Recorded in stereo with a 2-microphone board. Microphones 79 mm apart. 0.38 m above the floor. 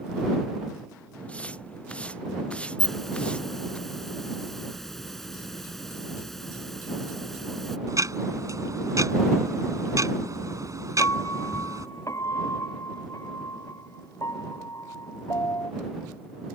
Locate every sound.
1.1 s footsteps: 15° left (ahead or behind)
2.8 s a hiss: 5° left (ahead or behind)
7.9 s ticking: 45° right (ahead or behind)
11.0 s a piano: 45° left (ahead or behind)